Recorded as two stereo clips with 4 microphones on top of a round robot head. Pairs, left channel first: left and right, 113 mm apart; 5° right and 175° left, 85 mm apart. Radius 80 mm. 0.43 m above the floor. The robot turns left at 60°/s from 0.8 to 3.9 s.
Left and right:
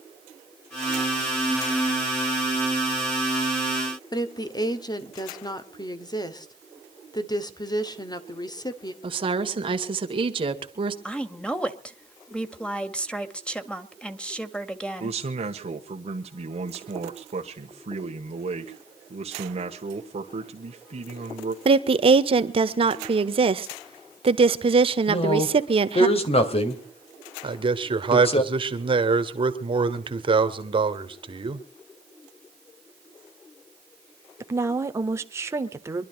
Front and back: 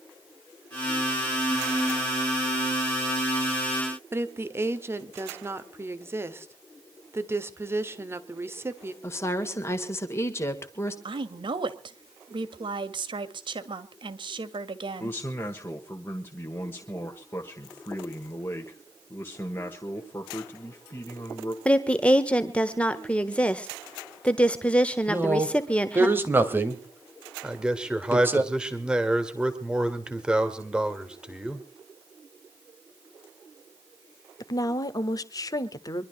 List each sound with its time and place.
4.1 s a woman speaking: 125° left, 1.7 m
9.0 s a woman speaking: 60° right, 2.0 m
11.1 s a woman speaking: 170° left, 1.9 m
15.0 s a man speaking: 70° right, 1.6 m
21.6 s a woman speaking: 80° right, 1.4 m
25.1 s a man speaking: 110° left, 3 m
27.4 s a man speaking: 105° right, 2 m
34.4 s a woman speaking: 30° right, 1.2 m